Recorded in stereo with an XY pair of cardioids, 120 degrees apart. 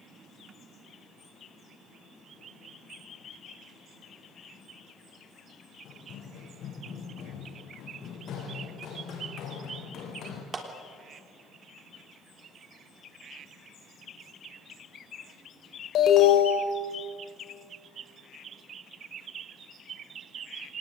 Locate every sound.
5.8 s running footsteps: 55° left, 5.5 m
10.5 s a clap: 30° right, 3.5 m
15.9 s an alarm: 60° left, 5 m